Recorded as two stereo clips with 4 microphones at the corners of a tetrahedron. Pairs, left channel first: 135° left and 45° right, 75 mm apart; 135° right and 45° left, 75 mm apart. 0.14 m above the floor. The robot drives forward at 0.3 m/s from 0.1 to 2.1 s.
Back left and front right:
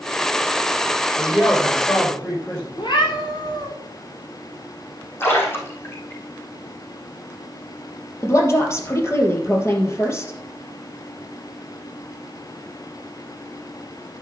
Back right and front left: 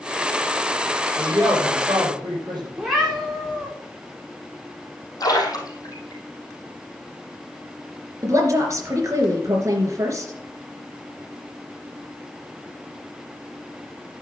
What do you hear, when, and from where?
1.2 s a man speaking: 70° left, 5 m
2.8 s a cat meowing: 130° left, 4 m
5.2 s a splash: 170° right, 3.5 m
8.2 s a woman speaking: 85° left, 3.5 m